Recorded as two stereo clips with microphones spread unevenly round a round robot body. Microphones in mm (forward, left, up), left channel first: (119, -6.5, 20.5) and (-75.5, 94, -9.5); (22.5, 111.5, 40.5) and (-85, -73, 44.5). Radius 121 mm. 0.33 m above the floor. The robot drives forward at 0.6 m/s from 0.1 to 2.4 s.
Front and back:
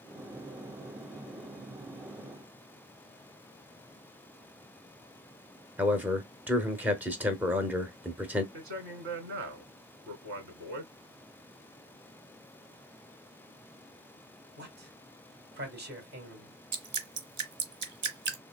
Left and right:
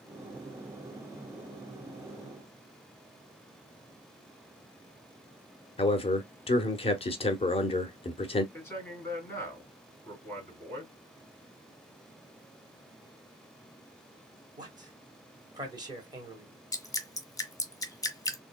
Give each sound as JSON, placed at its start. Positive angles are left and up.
{"t": 5.8, "sound": "a man speaking", "azimuth_deg": 90, "distance_m": 0.9}
{"t": 8.5, "sound": "a man speaking", "azimuth_deg": 140, "distance_m": 3.0}
{"t": 14.6, "sound": "a man speaking", "azimuth_deg": 175, "distance_m": 2.0}
{"t": 16.7, "sound": "dripping", "azimuth_deg": 130, "distance_m": 1.1}